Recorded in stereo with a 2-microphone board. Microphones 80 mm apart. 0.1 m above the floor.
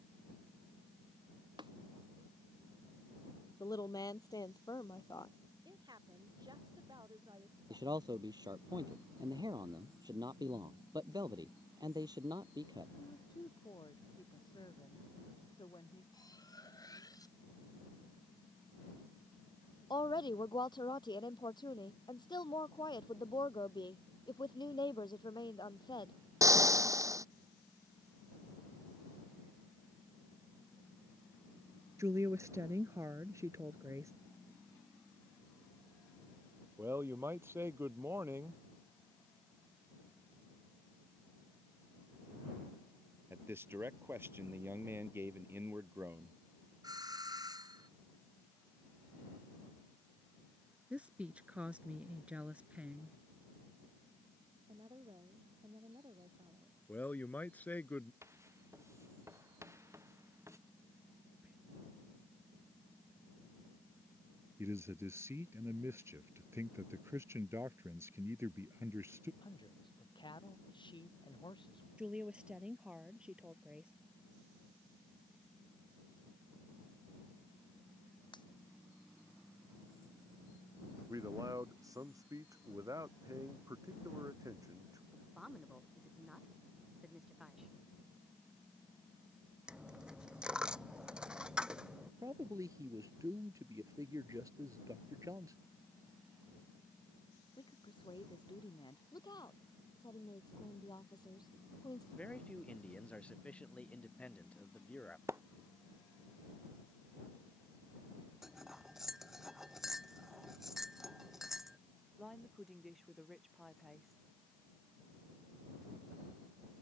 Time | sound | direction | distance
1.6 | tapping | 75° right (ahead or behind) | ?
3.6 | a woman speaking | 55° left (ahead or behind) | ?
5.7 | a woman speaking | 60° right (ahead or behind) | ?
7.7 | a man speaking | 60° right (ahead or behind) | ?
13.0 | a woman speaking | 70° left (ahead or behind) | ?
16.1 | cutlery clinking | 50° left (ahead or behind) | ?
19.9 | a woman speaking | 70° left (ahead or behind) | ?
26.4 | frying | 45° right (ahead or behind) | ?
32.0 | a woman speaking | 40° right (ahead or behind) | ?
36.8 | a man speaking | 30° right (ahead or behind) | ?
43.3 | a man speaking | 30° right (ahead or behind) | ?
46.8 | a doorbell | 55° right (ahead or behind) | ?
50.9 | a woman speaking | 15° right (ahead or behind) | ?
54.7 | a woman speaking | 75° right (ahead or behind) | ?
56.9 | a man speaking | 20° left (ahead or behind) | ?
58.2 | writing | 35° right (ahead or behind) | ?
61.4 | whispering | 15° right (ahead or behind) | ?
64.6 | a man speaking | 35° right (ahead or behind) | ?
69.4 | a man speaking | 80° left | ?
72.0 | a woman speaking | 15° right (ahead or behind) | ?
78.3 | a pop | 75° left (ahead or behind) | ?
81.1 | a man speaking | 45° right (ahead or behind) | ?
85.1 | a woman speaking | 5° right (ahead or behind) | ?
89.7 | a dropped coin | 10° right (ahead or behind) | ?
92.2 | a man speaking | 45° right (ahead or behind) | ?
97.6 | a woman speaking | 80° left | ?
99.1 | a woman speaking | 60° left (ahead or behind) | ?
102.2 | a man speaking | 15° left (ahead or behind) | ?
105.3 | a splash | 35° right (ahead or behind) | ?
108.4 | cutlery clinking | 5° right (ahead or behind) | ?
112.2 | a woman speaking | centre (ahead or behind) | ?